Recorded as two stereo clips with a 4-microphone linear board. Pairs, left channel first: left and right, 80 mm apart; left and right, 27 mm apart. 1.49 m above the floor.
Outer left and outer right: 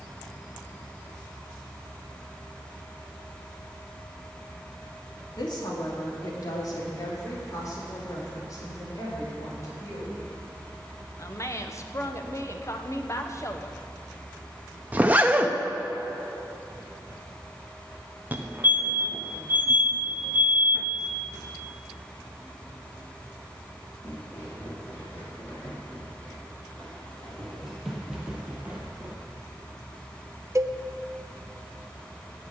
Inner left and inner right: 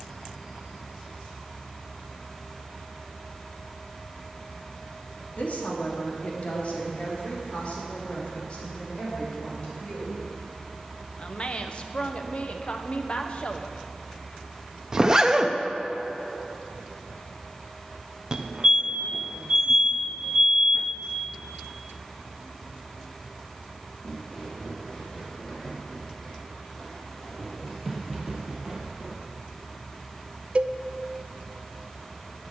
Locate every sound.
5.4 s a woman speaking: 60° left (ahead or behind), 2.5 m; by 10.2 s 40° left (ahead or behind), 6 m
11.2 s a woman speaking: 40° left (ahead or behind), 1.1 m
14.9 s a zipper: 20° right (ahead or behind), 0.8 m
18.3 s a fire alarm: 20° right (ahead or behind), 1.0 m
24.0 s footsteps: 30° left (ahead or behind), 5 m; by 29.2 s 25° right (ahead or behind), 3 m
30.6 s a cowbell: 40° right (ahead or behind), 0.7 m